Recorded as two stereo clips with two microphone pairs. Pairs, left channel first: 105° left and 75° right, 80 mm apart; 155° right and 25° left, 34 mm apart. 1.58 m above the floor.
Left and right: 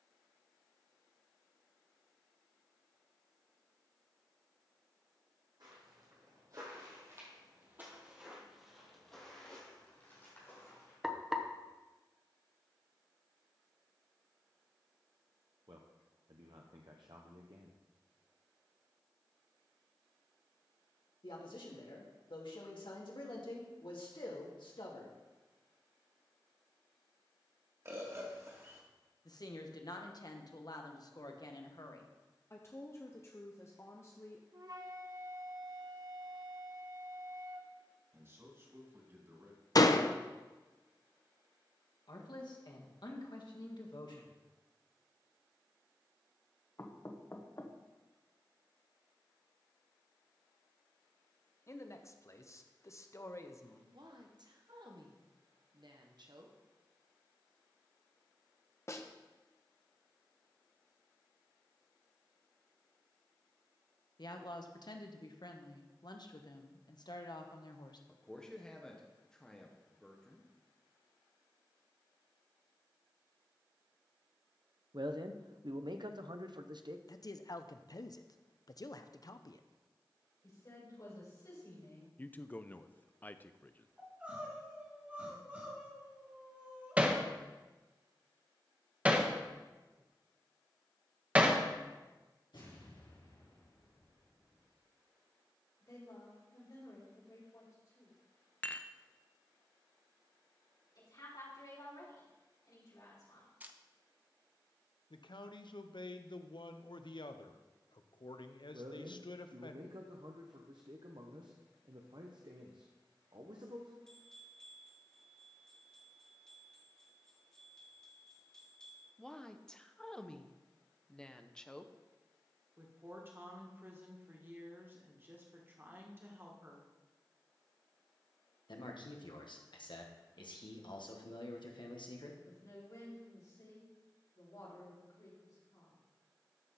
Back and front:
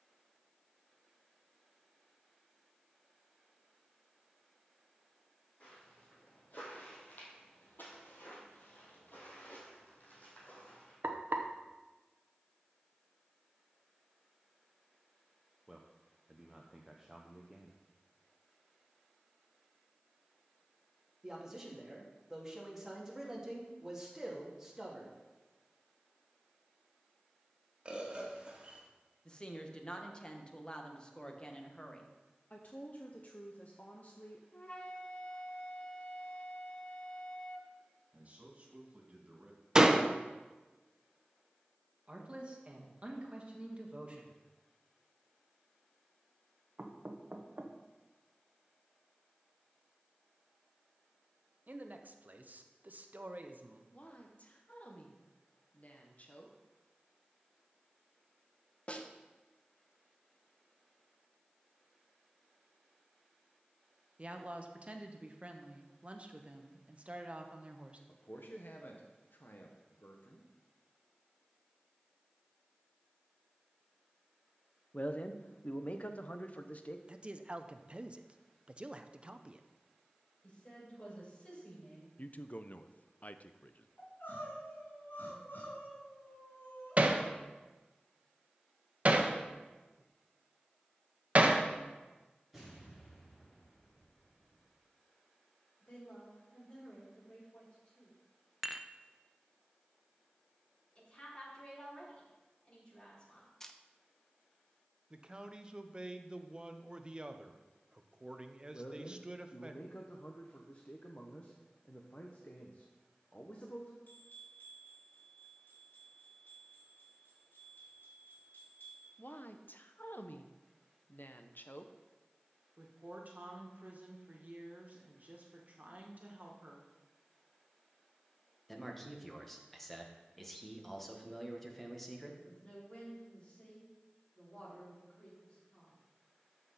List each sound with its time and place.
5.6 s footsteps: 100° right, 5 m; by 10.9 s 160° left, 5 m
11.0 s frying: 10° left, 1.0 m
15.7 s a man speaking: 55° right, 0.9 m
21.2 s a man speaking: 100° left, 2.5 m
27.9 s a bird: 30° right, 1.7 m
29.2 s a woman speaking: 140° left, 1.3 m
32.5 s a woman speaking: 160° left, 0.8 m
34.5 s a flute: 100° right, 1.0 m
38.1 s a man speaking: 20° right, 2.5 m
39.8 s a door slam: 85° left, 0.6 m
42.1 s a man speaking: 80° left, 1.8 m
46.8 s knocking: 50° left, 0.8 m
51.7 s a man speaking: 55° left, 0.8 m
53.9 s a woman speaking: 105° right, 1.2 m
58.9 s a snare drum: 155° left, 0.9 m
64.2 s a woman speaking: 75° left, 1.1 m
68.1 s a man speaking: 175° right, 1.0 m
74.9 s a man speaking: 105° right, 0.8 m
77.1 s a man speaking: 75° left, 0.6 m
80.4 s a woman speaking: 145° left, 5.5 m
82.2 s a man speaking: 170° left, 0.5 m
84.0 s crying: 145° right, 2.5 m
87.0 s hammering: 10° right, 1.0 m
92.5 s an explosion: 110° left, 5 m
95.8 s a woman speaking: 150° left, 5 m
98.6 s dishes clattering: 75° left, 0.5 m
101.0 s a woman speaking: 140° left, 5 m
103.6 s a camera shutter: 85° right, 0.6 m
105.1 s a man speaking: 85° left, 0.7 m
108.7 s a man speaking: 100° right, 1.0 m
114.1 s a bell: 175° right, 3 m
119.2 s a woman speaking: 175° right, 0.7 m
122.8 s a woman speaking: 15° right, 1.8 m
128.7 s a man speaking: 120° left, 1.4 m
132.4 s a man speaking: 145° left, 4.5 m